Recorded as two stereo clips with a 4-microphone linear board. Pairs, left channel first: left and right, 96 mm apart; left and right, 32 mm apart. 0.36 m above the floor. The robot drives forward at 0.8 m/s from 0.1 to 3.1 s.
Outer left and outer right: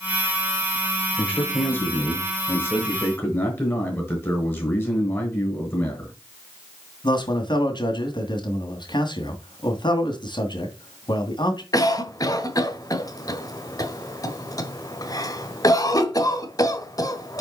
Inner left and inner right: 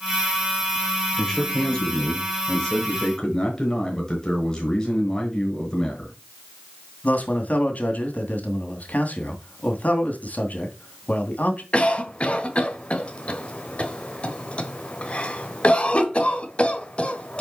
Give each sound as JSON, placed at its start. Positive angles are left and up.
{"t": 1.2, "sound": "a man speaking", "side_deg": 20, "distance_m": 6.0}
{"t": 7.0, "sound": "a man speaking", "side_deg": 55, "distance_m": 2.5}
{"t": 11.7, "sound": "a cough", "side_deg": 40, "distance_m": 1.4}